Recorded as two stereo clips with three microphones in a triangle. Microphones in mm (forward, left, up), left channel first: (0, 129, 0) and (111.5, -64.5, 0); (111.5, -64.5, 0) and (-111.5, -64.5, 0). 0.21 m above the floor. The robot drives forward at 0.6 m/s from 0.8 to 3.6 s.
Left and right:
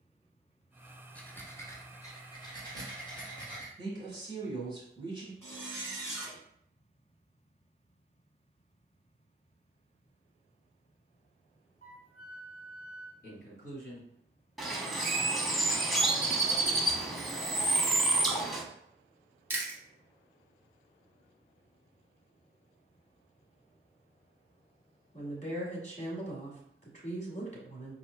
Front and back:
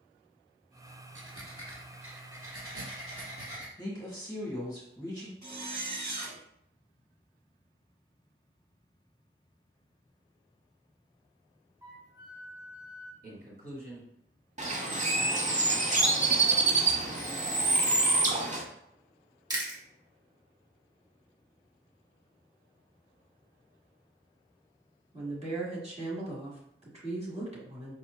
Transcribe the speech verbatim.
Think of cereals reaching... In conclusion, when the bear had shambled off, the trees looked at one another.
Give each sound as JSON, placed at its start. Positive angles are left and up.
{"t": 1.1, "sound": "breathing", "azimuth_deg": -160, "distance_m": 0.7}
{"t": 3.8, "sound": "a woman speaking", "azimuth_deg": -35, "distance_m": 1.4}
{"t": 5.4, "sound": "a zipper", "azimuth_deg": 50, "distance_m": 1.1}
{"t": 11.8, "sound": "a flute", "azimuth_deg": 110, "distance_m": 1.1}
{"t": 13.2, "sound": "a man speaking", "azimuth_deg": 150, "distance_m": 2.0}
{"t": 14.6, "sound": "a bird", "azimuth_deg": -150, "distance_m": 0.6}
{"t": 19.5, "sound": "chewing", "azimuth_deg": -130, "distance_m": 1.2}
{"t": 25.1, "sound": "a woman speaking", "azimuth_deg": 145, "distance_m": 1.4}